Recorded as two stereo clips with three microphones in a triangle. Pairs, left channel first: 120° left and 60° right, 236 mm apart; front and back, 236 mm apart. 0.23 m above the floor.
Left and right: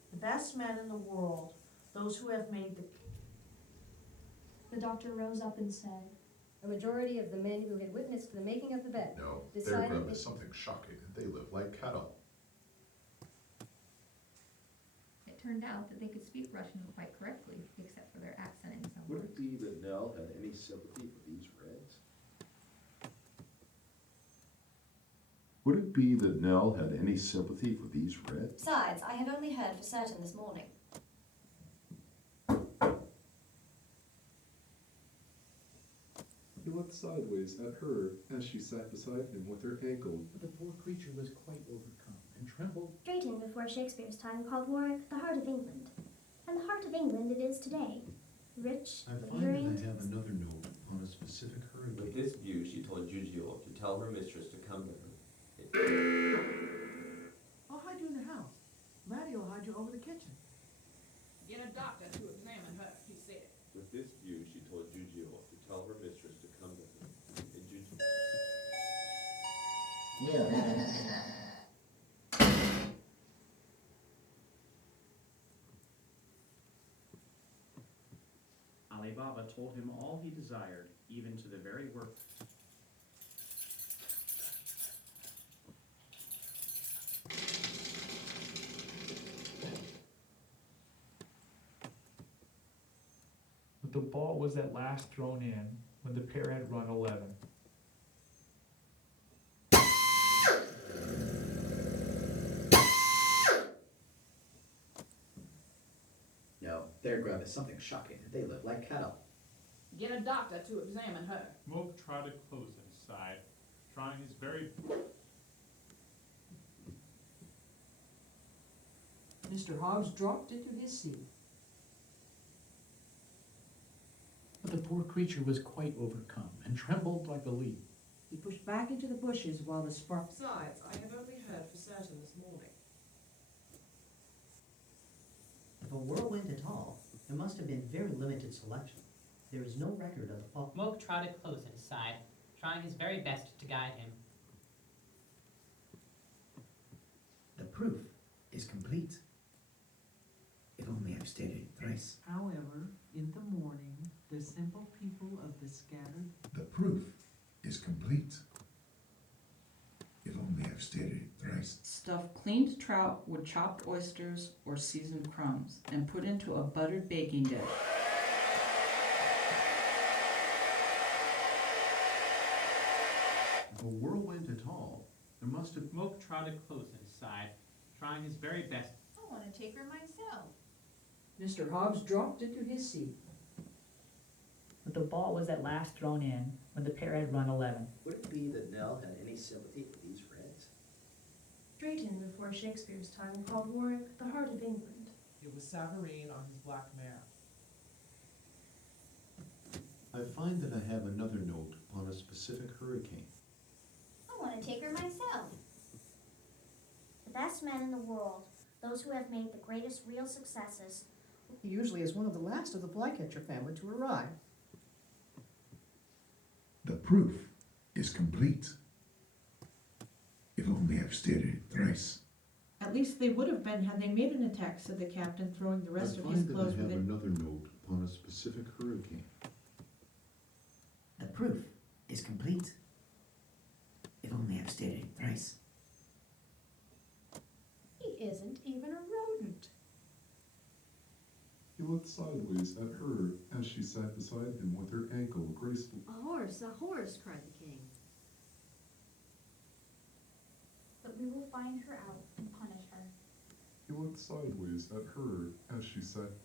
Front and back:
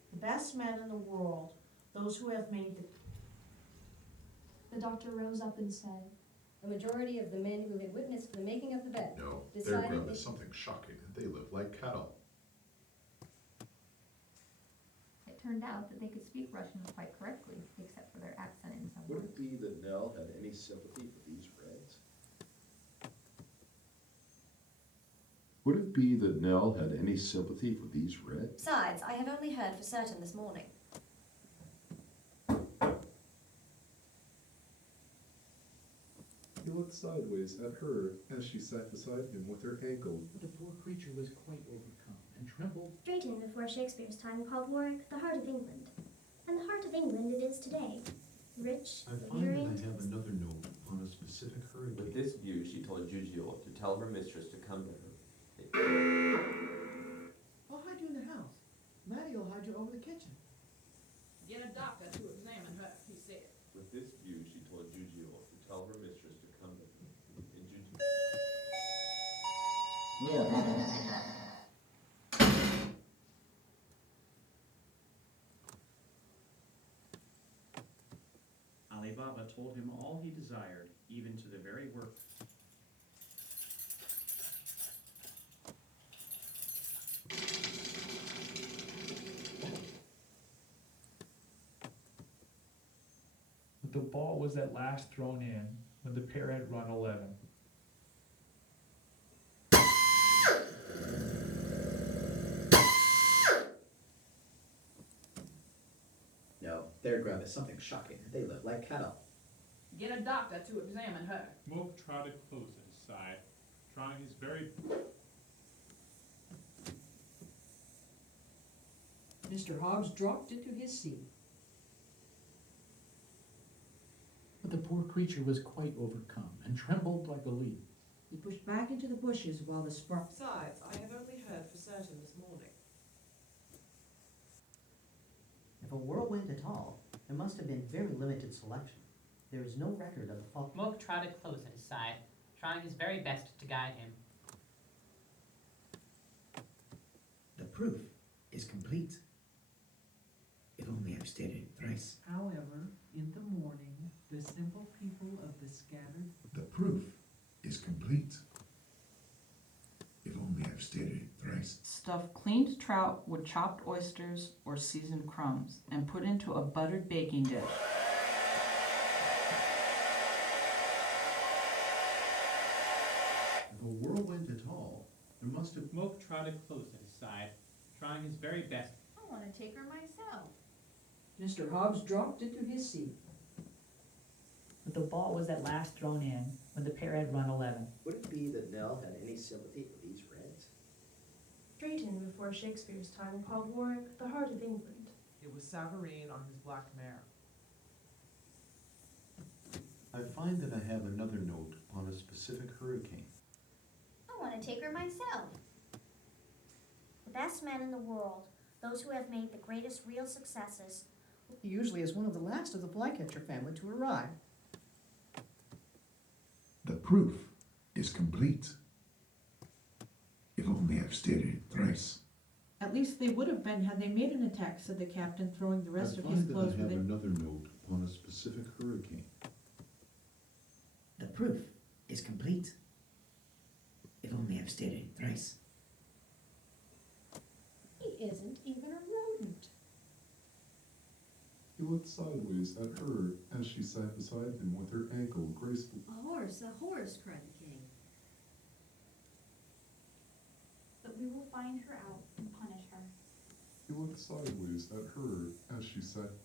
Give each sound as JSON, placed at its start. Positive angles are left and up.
{"t": 0.1, "sound": "a woman speaking", "azimuth_deg": 160, "distance_m": 1.7}
{"t": 2.9, "sound": "a child speaking", "azimuth_deg": -110, "distance_m": 1.8}
{"t": 4.7, "sound": "a woman speaking", "azimuth_deg": 125, "distance_m": 1.7}
{"t": 6.6, "sound": "a woman speaking", "azimuth_deg": -5, "distance_m": 1.1}
{"t": 9.2, "sound": "a man speaking", "azimuth_deg": -130, "distance_m": 2.5}
{"t": 15.3, "sound": "a woman speaking", "azimuth_deg": 110, "distance_m": 1.8}
{"t": 19.1, "sound": "a man speaking", "azimuth_deg": -155, "distance_m": 3.5}
{"t": 25.6, "sound": "a man speaking", "azimuth_deg": 50, "distance_m": 1.1}
{"t": 28.6, "sound": "a woman speaking", "azimuth_deg": -90, "distance_m": 1.6}
{"t": 32.5, "sound": "knocking", "azimuth_deg": 60, "distance_m": 1.0}
{"t": 36.6, "sound": "a man speaking", "azimuth_deg": -125, "distance_m": 3.0}
{"t": 40.3, "sound": "a man speaking", "azimuth_deg": -140, "distance_m": 2.5}
{"t": 43.0, "sound": "a woman speaking", "azimuth_deg": -160, "distance_m": 1.9}
{"t": 49.1, "sound": "a man speaking", "azimuth_deg": 140, "distance_m": 2.0}
{"t": 52.0, "sound": "a man speaking", "azimuth_deg": -85, "distance_m": 1.5}
{"t": 55.7, "sound": "an alarm", "azimuth_deg": 105, "distance_m": 1.8}
{"t": 57.7, "sound": "a man speaking", "azimuth_deg": -160, "distance_m": 1.4}
{"t": 61.4, "sound": "a woman speaking", "azimuth_deg": -130, "distance_m": 3.0}
{"t": 63.7, "sound": "a man speaking", "azimuth_deg": -150, "distance_m": 3.5}
{"t": 68.0, "sound": "a doorbell", "azimuth_deg": 105, "distance_m": 1.8}
{"t": 72.3, "sound": "a door slam", "azimuth_deg": -160, "distance_m": 3.0}
{"t": 78.9, "sound": "a man speaking", "azimuth_deg": -160, "distance_m": 2.5}
{"t": 82.2, "sound": "keys jangling", "azimuth_deg": -125, "distance_m": 2.5}
{"t": 87.3, "sound": "frying", "azimuth_deg": -135, "distance_m": 2.5}
{"t": 93.8, "sound": "a man speaking", "azimuth_deg": -20, "distance_m": 1.0}
{"t": 99.7, "sound": "a drill", "azimuth_deg": 180, "distance_m": 2.5}
{"t": 106.6, "sound": "a man speaking", "azimuth_deg": 160, "distance_m": 1.8}
{"t": 109.9, "sound": "a woman speaking", "azimuth_deg": -110, "distance_m": 1.1}
{"t": 111.7, "sound": "a man speaking", "azimuth_deg": -170, "distance_m": 1.8}
{"t": 114.8, "sound": "a whoosh", "azimuth_deg": -145, "distance_m": 2.5}
{"t": 119.5, "sound": "a woman speaking", "azimuth_deg": -5, "distance_m": 1.5}
{"t": 124.6, "sound": "a man speaking", "azimuth_deg": -150, "distance_m": 1.2}
{"t": 128.3, "sound": "a woman speaking", "azimuth_deg": -160, "distance_m": 2.5}
{"t": 130.3, "sound": "a woman speaking", "azimuth_deg": 125, "distance_m": 1.7}
{"t": 135.8, "sound": "a man speaking", "azimuth_deg": -75, "distance_m": 1.3}
{"t": 140.7, "sound": "a man speaking", "azimuth_deg": -80, "distance_m": 1.3}
{"t": 147.6, "sound": "a man speaking", "azimuth_deg": -145, "distance_m": 3.0}
{"t": 152.2, "sound": "a woman speaking", "azimuth_deg": -145, "distance_m": 1.9}
{"t": 156.5, "sound": "a man speaking", "azimuth_deg": 140, "distance_m": 2.0}
{"t": 161.8, "sound": "a woman speaking", "azimuth_deg": -80, "distance_m": 1.4}
{"t": 167.4, "sound": "a hair dryer", "azimuth_deg": -155, "distance_m": 3.0}
{"t": 173.7, "sound": "a man speaking", "azimuth_deg": -155, "distance_m": 2.0}
{"t": 175.9, "sound": "a man speaking", "azimuth_deg": -165, "distance_m": 2.0}
{"t": 179.2, "sound": "a woman speaking", "azimuth_deg": -105, "distance_m": 1.7}
{"t": 181.4, "sound": "a woman speaking", "azimuth_deg": -145, "distance_m": 3.0}
{"t": 184.8, "sound": "a man speaking", "azimuth_deg": 55, "distance_m": 1.0}
{"t": 188.1, "sound": "a man speaking", "azimuth_deg": 140, "distance_m": 1.8}
{"t": 191.8, "sound": "a woman speaking", "azimuth_deg": 135, "distance_m": 2.0}
{"t": 195.4, "sound": "a woman speaking", "azimuth_deg": 100, "distance_m": 1.2}
{"t": 200.1, "sound": "a man speaking", "azimuth_deg": -105, "distance_m": 1.2}
{"t": 204.3, "sound": "a woman speaking", "azimuth_deg": -85, "distance_m": 1.4}
{"t": 207.3, "sound": "a woman speaking", "azimuth_deg": 95, "distance_m": 1.0}
{"t": 211.6, "sound": "a man speaking", "azimuth_deg": -90, "distance_m": 1.1}
{"t": 216.8, "sound": "a man speaking", "azimuth_deg": 105, "distance_m": 1.6}
{"t": 222.8, "sound": "a woman speaking", "azimuth_deg": -120, "distance_m": 2.5}
{"t": 226.0, "sound": "a man speaking", "azimuth_deg": -170, "distance_m": 2.5}
{"t": 231.2, "sound": "a man speaking", "azimuth_deg": -165, "distance_m": 1.6}
{"t": 238.0, "sound": "a woman speaking", "azimuth_deg": -150, "distance_m": 1.1}
{"t": 241.8, "sound": "a man speaking", "azimuth_deg": 140, "distance_m": 1.8}
{"t": 246.1, "sound": "a woman speaking", "azimuth_deg": -155, "distance_m": 1.7}
{"t": 251.0, "sound": "a woman speaking", "azimuth_deg": -130, "distance_m": 2.0}
{"t": 253.9, "sound": "a man speaking", "azimuth_deg": -10, "distance_m": 1.0}